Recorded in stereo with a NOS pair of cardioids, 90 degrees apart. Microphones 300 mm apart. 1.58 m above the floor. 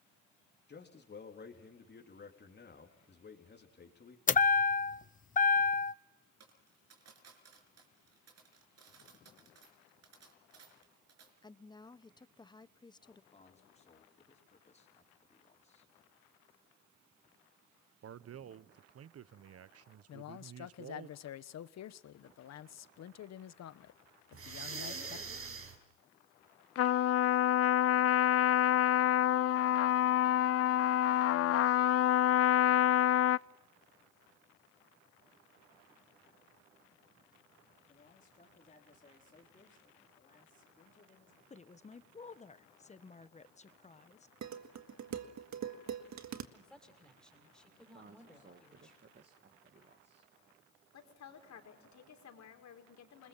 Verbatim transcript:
Just as well write him to be a director now as wait and hesitate till he... And now he took the high priesthood of... Bonds were sold for this purpose at Bardil, the plaintiff in the action, is Milan struck his adversary so fiercely that the lance splintered in his gauntlet, but the young knight kept it. But it was my brother, said Margaret, surprised. In such a connection, she could not wonder what he would do. Let's tell the carpet to take us somewhere where we can get the money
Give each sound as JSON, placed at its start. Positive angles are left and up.
{"t": 0.7, "sound": "a man speaking", "azimuth_deg": 35, "distance_m": 3.5}
{"t": 4.3, "sound": "a chime", "azimuth_deg": 25, "distance_m": 0.6}
{"t": 6.4, "sound": "a dropped coin", "azimuth_deg": -60, "distance_m": 5.0}
{"t": 11.4, "sound": "a woman speaking", "azimuth_deg": 15, "distance_m": 1.1}
{"t": 13.3, "sound": "a man speaking", "azimuth_deg": 20, "distance_m": 5.0}
{"t": 18.0, "sound": "a man speaking", "azimuth_deg": -50, "distance_m": 1.0}
{"t": 20.1, "sound": "a man speaking", "azimuth_deg": 60, "distance_m": 1.2}
{"t": 24.3, "sound": "breathing", "azimuth_deg": -50, "distance_m": 5.0}
{"t": 26.8, "sound": "a trumpet", "azimuth_deg": 50, "distance_m": 0.5}
{"t": 37.9, "sound": "a man speaking", "azimuth_deg": 25, "distance_m": 4.0}
{"t": 41.5, "sound": "a woman speaking", "azimuth_deg": 20, "distance_m": 1.4}
{"t": 44.4, "sound": "dishes clattering", "azimuth_deg": -70, "distance_m": 1.7}
{"t": 46.5, "sound": "a woman speaking", "azimuth_deg": 0, "distance_m": 6.5}
{"t": 47.9, "sound": "a man speaking", "azimuth_deg": -35, "distance_m": 2.0}
{"t": 50.9, "sound": "a woman speaking", "azimuth_deg": 65, "distance_m": 5.5}